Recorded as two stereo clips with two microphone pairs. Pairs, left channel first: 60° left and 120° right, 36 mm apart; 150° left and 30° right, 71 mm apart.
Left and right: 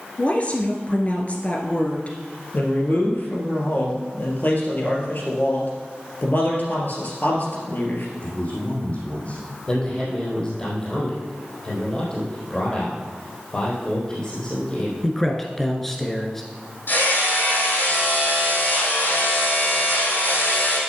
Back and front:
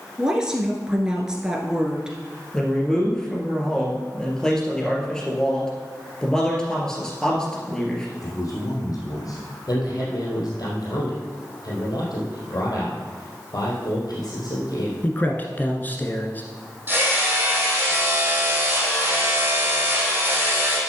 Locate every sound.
0.2 s a woman speaking: 40° left, 1.4 m
2.5 s a man speaking: 70° left, 2.5 m
8.2 s a man speaking: 115° left, 4 m
9.7 s a man speaking: 130° left, 3.5 m
15.0 s a man speaking: 135° left, 1.3 m
16.9 s hammering: 30° left, 3.5 m